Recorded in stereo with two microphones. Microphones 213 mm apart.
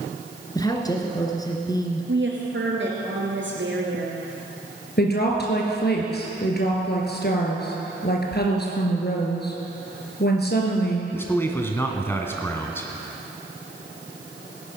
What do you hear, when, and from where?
0.6 s a woman speaking: 15° left (ahead or behind), 1.9 m
2.1 s a woman speaking: 65° right (ahead or behind), 3 m
5.0 s a woman speaking: 50° left (ahead or behind), 3 m
11.1 s a man speaking: 10° left (ahead or behind), 1.4 m